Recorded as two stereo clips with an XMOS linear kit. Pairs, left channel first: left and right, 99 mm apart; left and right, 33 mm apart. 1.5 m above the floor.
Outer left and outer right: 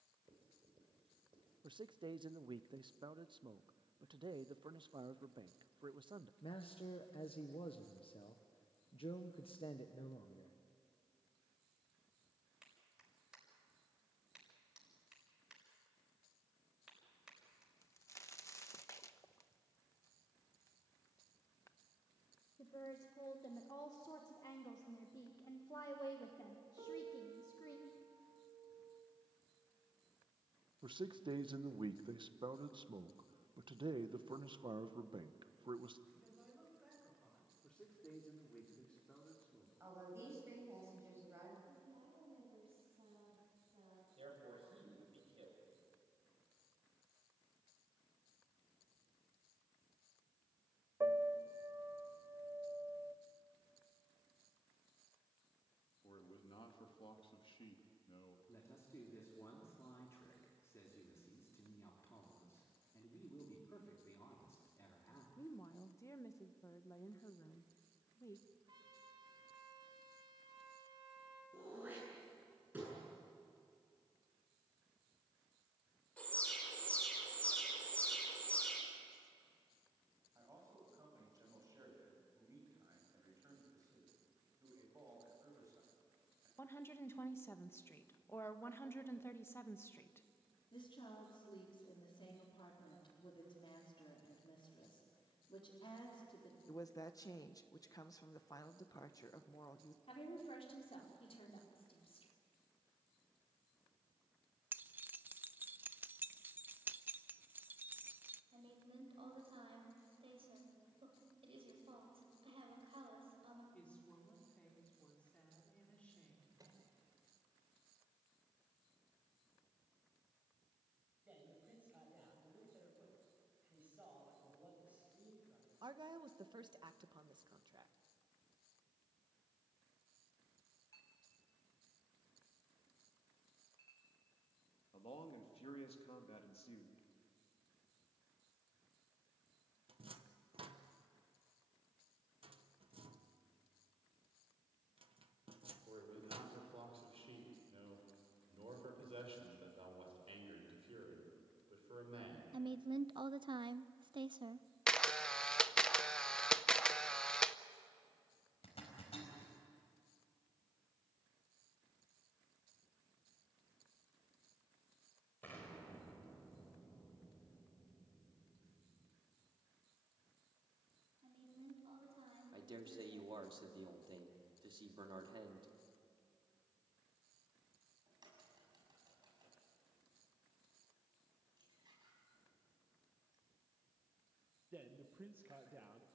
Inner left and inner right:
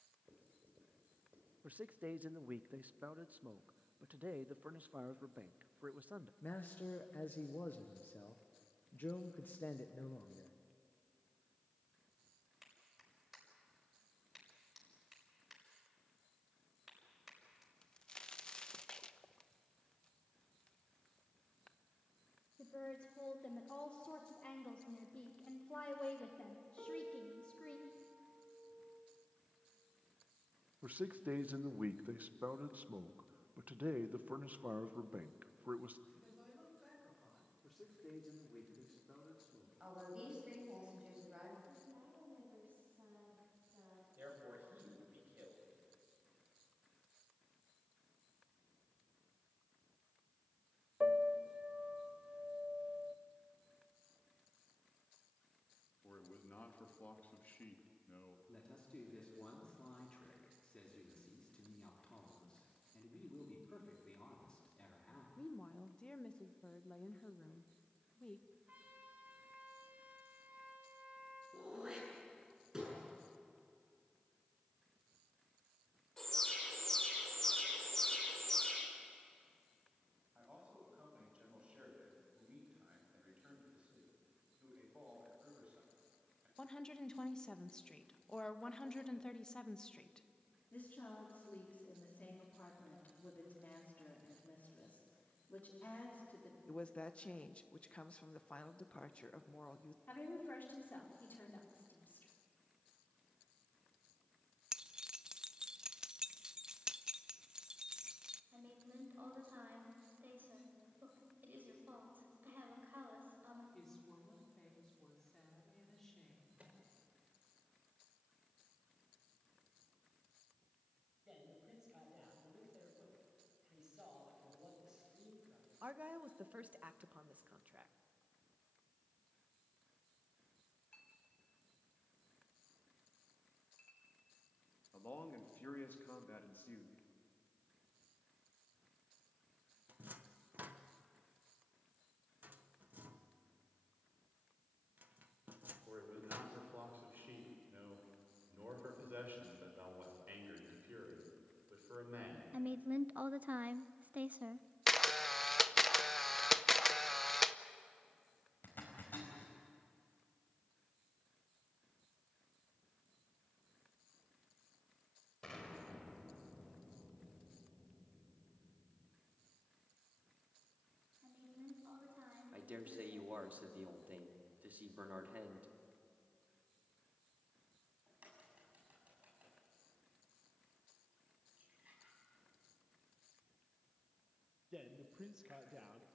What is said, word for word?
For six days in the week they spouted smoke, but today the furnace fires were banked, for it was Sunday. Master as he was of himself, Jerome could stand it no longer. The birds hold them at all sorts of angles in their beak and fly away with them, shrieking and screaming. For six days in the week they spouted smoke, but today the furnace fires were banked, for it was... As I look back upon it, for six days in the week they spouted smoke. Although these three passengers arrived... Therefore he would be killed. For it was not for flocks of sheep, no. Let us do this one sly trick, says Ulysses to Neoptolemus, and we will be perfectly honest ever after. Meanwhile, dear Missus Bird lay in her room, weak. I also accompanied General Sheridan, who meantime had returned to the city, to a ball at Riverside. one hundred twenty-seventh Street, or one hundred thirty-seventh Street. This child sleeps in the same apartment with its master and mistress, which adds to the... It was that change which comes from the final departure of moral youth. Having refreshed himself, he turned up his nest. I make lint all the time. Later, oh, it is your fault. I have a callus on... His swollen face was sad and ashamed. Then the prince got down and looked at her foot, and he saw that her blood was streaming from it. Argyle was the first to act upon this contract. A long and furious combat ensued. For it was not for flocks of sheep, no, nor for possessions that thou wast angered and furious, but for a man. I made lint all the time. Stay, sir. I dare say you are, says the old thing, to see Bernard hanged. Then the prince got down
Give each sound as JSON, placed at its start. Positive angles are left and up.
{"t": 0.3, "sound": "writing", "side_deg": -75, "distance_m": 4.5}
{"t": 1.6, "sound": "a man speaking", "side_deg": -55, "distance_m": 0.7}
{"t": 6.4, "sound": "a man speaking", "side_deg": 65, "distance_m": 1.2}
{"t": 12.6, "sound": "a clap", "side_deg": -5, "distance_m": 6.5}
{"t": 17.8, "sound": "a crack", "side_deg": 30, "distance_m": 0.8}
{"t": 22.6, "sound": "a woman speaking", "side_deg": 40, "distance_m": 1.8}
{"t": 26.8, "sound": "a piano", "side_deg": -55, "distance_m": 3.0}
{"t": 30.8, "sound": "a man speaking", "side_deg": -55, "distance_m": 1.1}
{"t": 36.1, "sound": "a man speaking", "side_deg": -5, "distance_m": 8.0}
{"t": 37.6, "sound": "a man speaking", "side_deg": 10, "distance_m": 3.0}
{"t": 39.8, "sound": "a woman speaking", "side_deg": -25, "distance_m": 9.0}
{"t": 41.6, "sound": "a woman speaking", "side_deg": -75, "distance_m": 9.5}
{"t": 44.2, "sound": "a man speaking", "side_deg": -85, "distance_m": 9.0}
{"t": 51.0, "sound": "a piano", "side_deg": -30, "distance_m": 1.7}
{"t": 56.0, "sound": "a man speaking", "side_deg": 60, "distance_m": 2.5}
{"t": 58.5, "sound": "a man speaking", "side_deg": 30, "distance_m": 3.0}
{"t": 65.4, "sound": "a woman speaking", "side_deg": 30, "distance_m": 1.0}
{"t": 68.7, "sound": "a trumpet", "side_deg": -50, "distance_m": 4.0}
{"t": 71.5, "sound": "throat clearing", "side_deg": -20, "distance_m": 9.0}
{"t": 76.2, "sound": "an alarm", "side_deg": 15, "distance_m": 8.0}
{"t": 80.3, "sound": "a man speaking", "side_deg": -35, "distance_m": 8.0}
{"t": 86.6, "sound": "a woman speaking", "side_deg": 25, "distance_m": 1.4}
{"t": 90.7, "sound": "a woman speaking", "side_deg": 55, "distance_m": 4.0}
{"t": 96.7, "sound": "a woman speaking", "side_deg": 35, "distance_m": 1.0}
{"t": 100.1, "sound": "a woman speaking", "side_deg": 70, "distance_m": 4.0}
{"t": 104.7, "sound": "keys jangling", "side_deg": -20, "distance_m": 0.6}
{"t": 108.5, "sound": "a woman speaking", "side_deg": -70, "distance_m": 6.5}
{"t": 113.7, "sound": "a woman speaking", "side_deg": 15, "distance_m": 5.0}
{"t": 116.6, "sound": "a microwave", "side_deg": -40, "distance_m": 6.0}
{"t": 121.2, "sound": "a man speaking", "side_deg": -15, "distance_m": 8.5}
{"t": 125.8, "sound": "a woman speaking", "side_deg": -50, "distance_m": 1.2}
{"t": 130.9, "sound": "a clink", "side_deg": 35, "distance_m": 5.5}
{"t": 134.9, "sound": "a man speaking", "side_deg": 75, "distance_m": 2.0}
{"t": 139.9, "sound": "a cupboard door", "side_deg": -65, "distance_m": 1.1}
{"t": 145.9, "sound": "a man speaking", "side_deg": -80, "distance_m": 5.5}
{"t": 152.5, "sound": "a woman speaking", "side_deg": -55, "distance_m": 0.6}
{"t": 154.9, "sound": "a camera shutter", "side_deg": 10, "distance_m": 0.7}
{"t": 158.6, "sound": "a zipper", "side_deg": 80, "distance_m": 5.0}
{"t": 165.4, "sound": "an explosion", "side_deg": 20, "distance_m": 5.0}
{"t": 171.2, "sound": "a woman speaking", "side_deg": -85, "distance_m": 5.0}
{"t": 172.5, "sound": "a man speaking", "side_deg": -55, "distance_m": 2.5}
{"t": 178.1, "sound": "a crack", "side_deg": -45, "distance_m": 7.0}
{"t": 184.7, "sound": "a man speaking", "side_deg": -20, "distance_m": 1.5}